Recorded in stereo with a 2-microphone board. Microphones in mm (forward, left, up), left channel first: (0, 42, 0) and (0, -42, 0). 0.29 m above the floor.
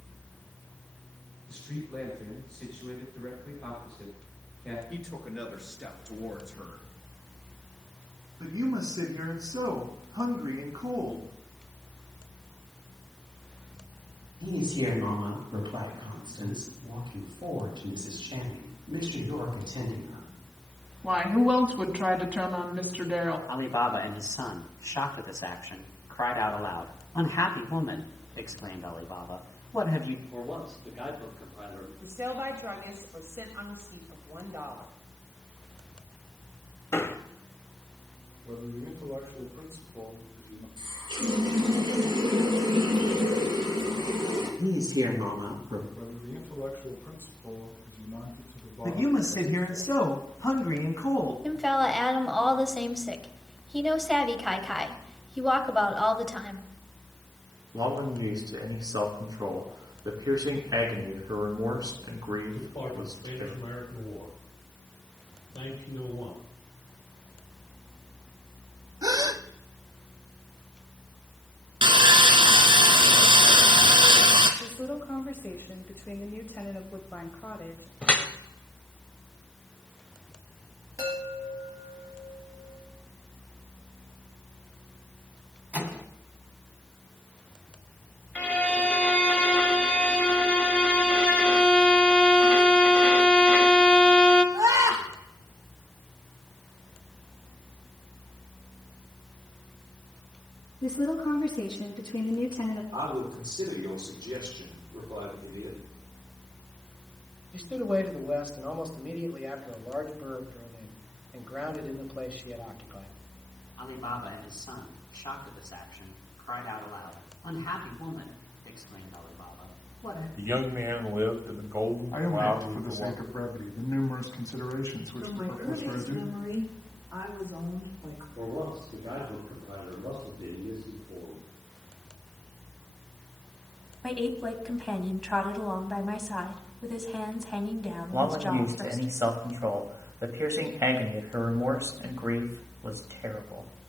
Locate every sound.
1.5 s a man speaking: 10° left (ahead or behind), 5.5 m
4.9 s a man speaking: 5° left (ahead or behind), 4 m
8.4 s a man speaking: 50° right (ahead or behind), 3 m
14.4 s a woman speaking: 60° right (ahead or behind), 7 m
21.0 s a woman speaking: 10° right (ahead or behind), 1.8 m
23.5 s a man speaking: 40° left (ahead or behind), 1.7 m
30.3 s a man speaking: 10° right (ahead or behind), 5.5 m
32.0 s a woman speaking: 35° right (ahead or behind), 1.6 m
36.9 s a man speaking: 30° left (ahead or behind), 1.2 m
38.5 s a man speaking: 30° right (ahead or behind), 5.5 m
40.8 s a running tap: 75° right (ahead or behind), 3.5 m
44.6 s a woman speaking: 55° right (ahead or behind), 3 m
45.9 s a man speaking: 25° left (ahead or behind), 6 m
48.8 s a man speaking: 40° left (ahead or behind), 2.0 m
51.4 s a woman speaking: centre (ahead or behind), 1.3 m
57.7 s a man speaking: 50° right (ahead or behind), 3.5 m
62.5 s a man speaking: 70° left (ahead or behind), 4 m
69.0 s a gasp: 50° right (ahead or behind), 0.6 m
71.8 s sawing: 75° right (ahead or behind), 1.3 m
74.6 s a woman speaking: 25° left (ahead or behind), 1.1 m
78.0 s dripping: 15° left (ahead or behind), 1.0 m
81.0 s a chime: 45° right (ahead or behind), 4 m
85.7 s a microwave: 15° right (ahead or behind), 2 m
88.3 s a violin: 15° left (ahead or behind), 1.1 m
94.5 s a scream: 50° right (ahead or behind), 1.3 m
100.8 s a woman speaking: 60° left (ahead or behind), 2.5 m
102.9 s a man speaking: 55° right (ahead or behind), 6.5 m
107.5 s a man speaking: 15° right (ahead or behind), 1.6 m
113.8 s a man speaking: 60° left (ahead or behind), 3 m
120.4 s a man speaking: 30° right (ahead or behind), 1.5 m
122.1 s a man speaking: 45° left (ahead or behind), 2 m
125.2 s a woman speaking: 30° right (ahead or behind), 4 m
128.3 s a man speaking: 65° right (ahead or behind), 4.5 m
134.0 s a woman speaking: 5° left (ahead or behind), 1.8 m
138.1 s a man speaking: 35° right (ahead or behind), 1.8 m